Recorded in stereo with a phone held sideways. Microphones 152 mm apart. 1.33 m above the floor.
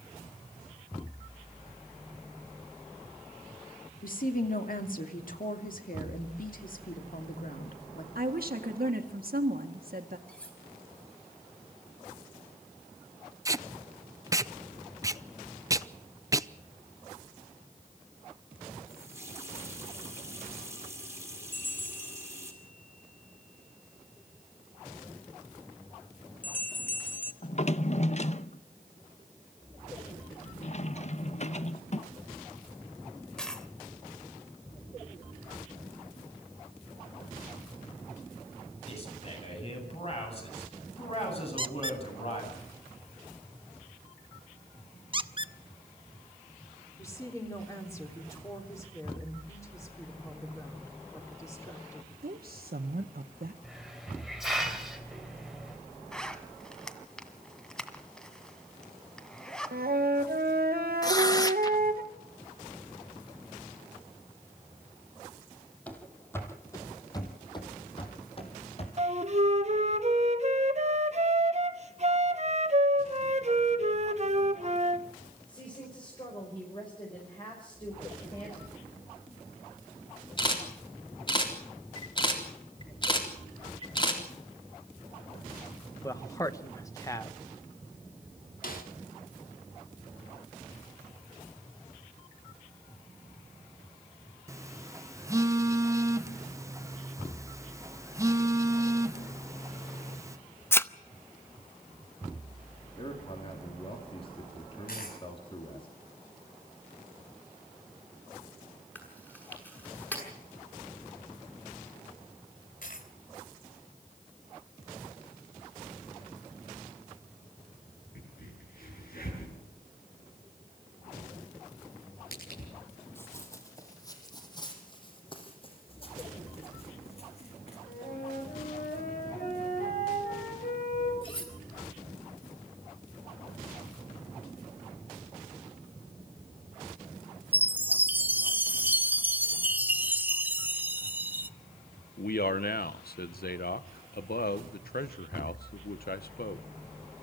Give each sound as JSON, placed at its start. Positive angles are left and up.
{"t": 4.0, "sound": "a woman speaking", "side_deg": 65, "distance_m": 2.5}
{"t": 8.2, "sound": "a woman speaking", "side_deg": -75, "distance_m": 1.5}
{"t": 10.3, "sound": "cutlery clinking", "side_deg": 10, "distance_m": 3.0}
{"t": 13.4, "sound": "tape being pulled", "side_deg": -20, "distance_m": 0.5}
{"t": 18.9, "sound": "a running tap", "side_deg": -20, "distance_m": 6.5}
{"t": 21.5, "sound": "a bell", "side_deg": 60, "distance_m": 0.8}
{"t": 27.4, "sound": "a drawer", "side_deg": 50, "distance_m": 0.7}
{"t": 33.4, "sound": "a dropped coin", "side_deg": 5, "distance_m": 1.6}
{"t": 38.9, "sound": "a man speaking", "side_deg": 40, "distance_m": 8.5}
{"t": 41.6, "sound": "a squeak", "side_deg": -35, "distance_m": 0.7}
{"t": 47.0, "sound": "a woman speaking", "side_deg": 20, "distance_m": 3.0}
{"t": 52.2, "sound": "a woman speaking", "side_deg": -75, "distance_m": 0.9}
{"t": 53.6, "sound": "a hiss", "side_deg": 0, "distance_m": 3.0}
{"t": 56.1, "sound": "a zipper", "side_deg": 5, "distance_m": 1.7}
{"t": 59.7, "sound": "a flute", "side_deg": -85, "distance_m": 1.2}
{"t": 61.0, "sound": "tearing paper", "side_deg": 25, "distance_m": 1.0}
{"t": 65.9, "sound": "running footsteps", "side_deg": 10, "distance_m": 2.5}
{"t": 69.0, "sound": "a flute", "side_deg": -45, "distance_m": 1.2}
{"t": 75.5, "sound": "a woman speaking", "side_deg": 30, "distance_m": 5.5}
{"t": 80.4, "sound": "a camera shutter", "side_deg": 30, "distance_m": 3.5}
{"t": 86.0, "sound": "a man speaking", "side_deg": 20, "distance_m": 1.3}
{"t": 88.6, "sound": "a snare drum", "side_deg": 70, "distance_m": 2.0}
{"t": 94.5, "sound": "a phone buzzing", "side_deg": -20, "distance_m": 0.9}
{"t": 100.7, "sound": "a thud", "side_deg": 15, "distance_m": 0.6}
{"t": 103.0, "sound": "a man speaking", "side_deg": 35, "distance_m": 3.5}
{"t": 104.9, "sound": "a dropped coin", "side_deg": 75, "distance_m": 5.5}
{"t": 109.0, "sound": "chewing", "side_deg": 10, "distance_m": 7.5}
{"t": 112.8, "sound": "a dropped coin", "side_deg": 65, "distance_m": 2.0}
{"t": 118.2, "sound": "a crack", "side_deg": 75, "distance_m": 9.5}
{"t": 123.2, "sound": "running footsteps", "side_deg": 15, "distance_m": 3.0}
{"t": 127.9, "sound": "a flute", "side_deg": 80, "distance_m": 7.5}
{"t": 131.2, "sound": "cutlery clinking", "side_deg": 35, "distance_m": 5.0}
{"t": 137.5, "sound": "a chime", "side_deg": -10, "distance_m": 0.5}
{"t": 142.2, "sound": "a man speaking", "side_deg": 90, "distance_m": 0.8}